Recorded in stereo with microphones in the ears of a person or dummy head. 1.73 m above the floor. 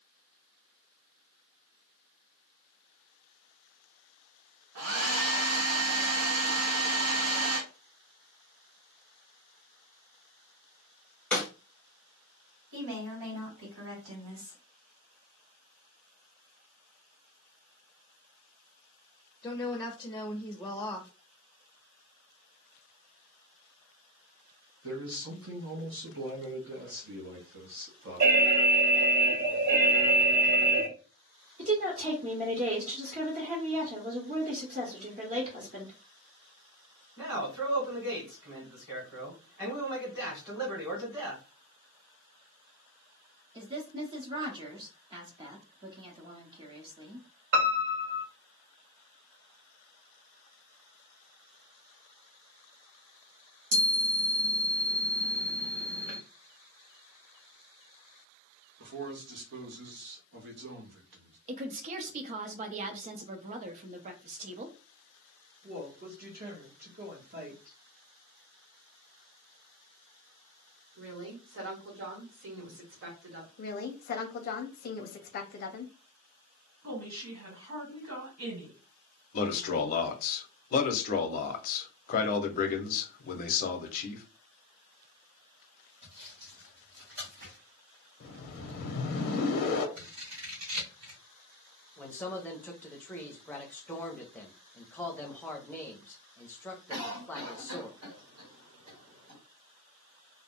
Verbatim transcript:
He may or may not be correct in this. Don't know enough to know when he's well off. There is something almost sublime in audacity like this, thought I. It did not take me many days to discover that Henrietta was a worthy successor to her late husband. Now, throw open the gates, commanded the Scarecrow, and we will make a dash to liberty or to death. Is this Missus Rogers? Asked Beth, looking at the woman curiously. The forest disposes of its own victims. It could scarce be caused by the absence of her brother from the breakfast table. Walt was determined to go and fight. Really? Said Uncle John, seeing it was expected of him. Really? Said Uncle John, seeing it was expected of him. Only she had hardly got any. Let us draw lots. Let us draw lots, cried all the brigands when they saw the chief. When some of them took to the trees, Braddock stormed at them and called them hard names and struck them with flat sword.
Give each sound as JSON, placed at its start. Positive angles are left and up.
{"t": 4.8, "sound": "a hair dryer", "side_deg": -70, "distance_m": 0.7}
{"t": 11.3, "sound": "a snare drum", "side_deg": 5, "distance_m": 0.9}
{"t": 12.7, "sound": "a woman speaking", "side_deg": -70, "distance_m": 1.4}
{"t": 19.4, "sound": "a woman speaking", "side_deg": 15, "distance_m": 0.6}
{"t": 24.8, "sound": "a man speaking", "side_deg": -65, "distance_m": 1.5}
{"t": 28.2, "sound": "an alarm", "side_deg": -60, "distance_m": 1.0}
{"t": 31.6, "sound": "a woman speaking", "side_deg": -40, "distance_m": 0.9}
{"t": 37.2, "sound": "a man speaking", "side_deg": -15, "distance_m": 1.2}
{"t": 43.5, "sound": "a woman speaking", "side_deg": -30, "distance_m": 0.7}
{"t": 47.5, "sound": "a piano", "side_deg": -65, "distance_m": 1.4}
{"t": 53.7, "sound": "a chime", "side_deg": -55, "distance_m": 0.8}
{"t": 58.8, "sound": "a man speaking", "side_deg": -65, "distance_m": 0.9}
{"t": 61.5, "sound": "a woman speaking", "side_deg": -45, "distance_m": 0.6}
{"t": 65.6, "sound": "a woman speaking", "side_deg": -45, "distance_m": 0.9}
{"t": 71.0, "sound": "a woman speaking", "side_deg": -60, "distance_m": 1.3}
{"t": 73.6, "sound": "a woman speaking", "side_deg": 55, "distance_m": 0.5}
{"t": 76.8, "sound": "a woman speaking", "side_deg": -80, "distance_m": 1.5}
{"t": 79.3, "sound": "a man speaking", "side_deg": 50, "distance_m": 0.7}
{"t": 86.0, "sound": "sawing", "side_deg": -50, "distance_m": 1.2}
{"t": 88.2, "sound": "a whoosh", "side_deg": 60, "distance_m": 0.7}
{"t": 90.0, "sound": "scissors", "side_deg": -75, "distance_m": 1.4}
{"t": 92.0, "sound": "a man speaking", "side_deg": 10, "distance_m": 0.5}
{"t": 96.9, "sound": "a cough", "side_deg": -80, "distance_m": 1.3}